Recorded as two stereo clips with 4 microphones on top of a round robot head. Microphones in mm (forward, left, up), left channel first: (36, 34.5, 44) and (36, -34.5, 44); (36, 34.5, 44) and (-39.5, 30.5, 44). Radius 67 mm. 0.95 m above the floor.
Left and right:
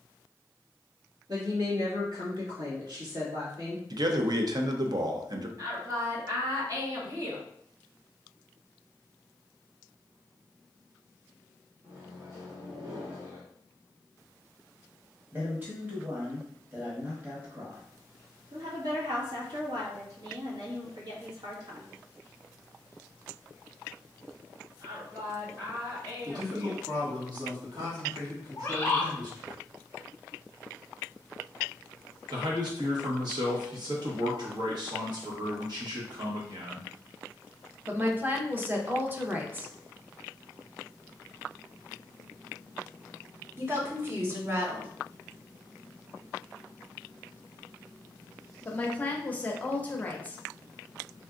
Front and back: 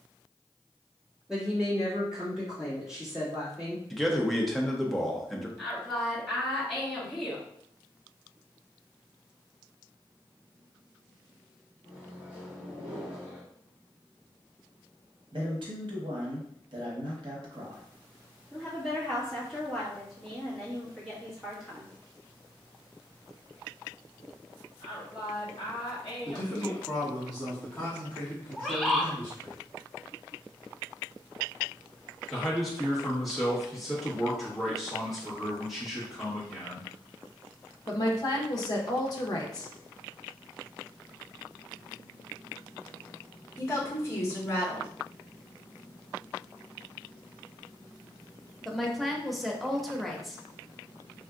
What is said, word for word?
But he may never come to claim it, she said, laughing. Together we attended the ball, and... I replied, I am him. Bet him two to one that I've knocked out the craw. You'll have a better house after a while, Antonia, and then you will forget these hard times. I replied, I am the difficult problems of the concentrated petroleum industry. To hide his fear from himself, he set to work to write songs for her when she should come again. But my plan will set all to rights. He felt confused and rattled. But my plan will set all to rights.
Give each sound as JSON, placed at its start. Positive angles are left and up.
{"t": 1.3, "sound": "a woman speaking", "azimuth_deg": -95, "distance_m": 1.8}
{"t": 3.9, "sound": "a man speaking", "azimuth_deg": -85, "distance_m": 0.5}
{"t": 5.6, "sound": "a woman speaking", "azimuth_deg": -85, "distance_m": 1.2}
{"t": 11.8, "sound": "a microwave", "azimuth_deg": -105, "distance_m": 1.5}
{"t": 15.3, "sound": "a man speaking", "azimuth_deg": -155, "distance_m": 1.0}
{"t": 18.5, "sound": "a woman speaking", "azimuth_deg": -85, "distance_m": 1.3}
{"t": 24.8, "sound": "a woman speaking", "azimuth_deg": -55, "distance_m": 1.7}
{"t": 26.2, "sound": "a man speaking", "azimuth_deg": -70, "distance_m": 1.5}
{"t": 28.6, "sound": "a bird", "azimuth_deg": 95, "distance_m": 0.9}
{"t": 32.3, "sound": "a man speaking", "azimuth_deg": -85, "distance_m": 1.1}
{"t": 37.9, "sound": "a woman speaking", "azimuth_deg": -30, "distance_m": 0.8}
{"t": 43.6, "sound": "a woman speaking", "azimuth_deg": -45, "distance_m": 1.3}
{"t": 48.6, "sound": "a woman speaking", "azimuth_deg": 90, "distance_m": 0.7}